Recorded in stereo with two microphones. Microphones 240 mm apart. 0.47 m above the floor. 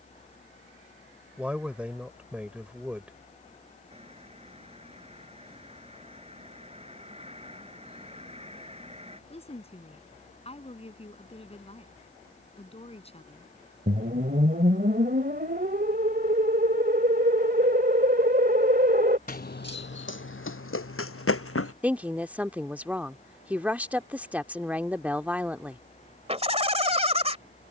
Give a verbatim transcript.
Why were they not made of wood? Listen to me. I will give you a bit of advice. Adore each other. Thinking that something was wrong, he rushed up the steps and rang the bell violently.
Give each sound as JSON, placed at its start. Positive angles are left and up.
{"t": 1.4, "sound": "a man speaking", "side_deg": -5}
{"t": 3.9, "sound": "a bird", "side_deg": -25}
{"t": 9.3, "sound": "a woman speaking", "side_deg": 25}
{"t": 13.9, "sound": "a whoosh", "side_deg": -40}
{"t": 19.3, "sound": "running footsteps", "side_deg": 40}
{"t": 21.8, "sound": "a woman speaking", "side_deg": -5}
{"t": 26.3, "sound": "laughter", "side_deg": -25}